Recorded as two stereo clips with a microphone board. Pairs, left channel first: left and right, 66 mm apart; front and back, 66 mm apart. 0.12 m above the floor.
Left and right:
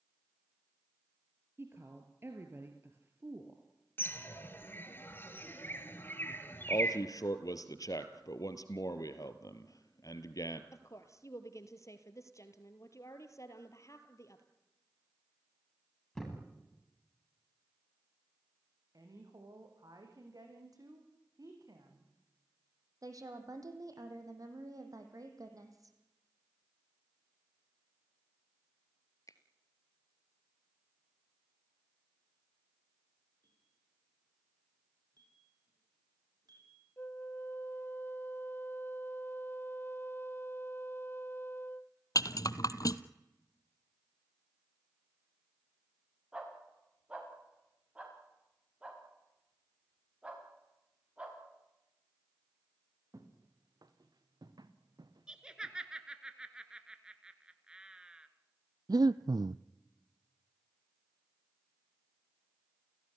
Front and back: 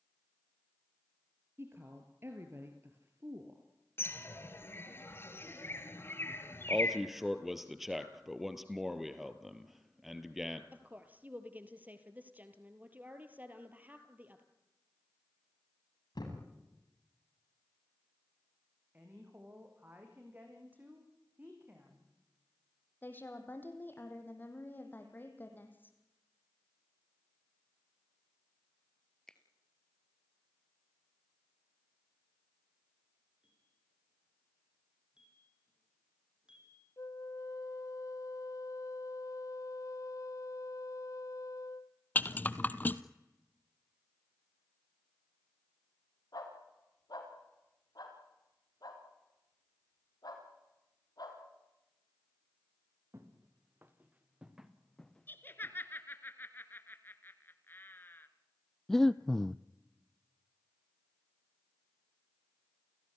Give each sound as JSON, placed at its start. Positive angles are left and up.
{"t": 1.6, "sound": "a woman speaking", "azimuth_deg": -135, "distance_m": 2.5}
{"t": 4.0, "sound": "a bird", "azimuth_deg": 40, "distance_m": 2.5}
{"t": 6.7, "sound": "a man speaking", "azimuth_deg": 95, "distance_m": 2.0}
{"t": 10.7, "sound": "a woman speaking", "azimuth_deg": 120, "distance_m": 2.5}
{"t": 16.1, "sound": "a thud", "azimuth_deg": 5, "distance_m": 9.5}
{"t": 18.9, "sound": "a woman speaking", "azimuth_deg": -115, "distance_m": 6.0}
{"t": 23.0, "sound": "a woman speaking", "azimuth_deg": -60, "distance_m": 4.0}
{"t": 29.3, "sound": "a finger snap", "azimuth_deg": 80, "distance_m": 1.8}
{"t": 33.4, "sound": "a bell", "azimuth_deg": -105, "distance_m": 6.0}
{"t": 37.0, "sound": "a flute", "azimuth_deg": 30, "distance_m": 0.7}
{"t": 42.1, "sound": "a rattle", "azimuth_deg": 65, "distance_m": 0.8}
{"t": 46.3, "sound": "a dog barking", "azimuth_deg": -15, "distance_m": 7.5}
{"t": 53.1, "sound": "footsteps", "azimuth_deg": -130, "distance_m": 3.5}
{"t": 55.3, "sound": "laughter", "azimuth_deg": -25, "distance_m": 2.0}
{"t": 58.9, "sound": "breathing", "azimuth_deg": -85, "distance_m": 0.7}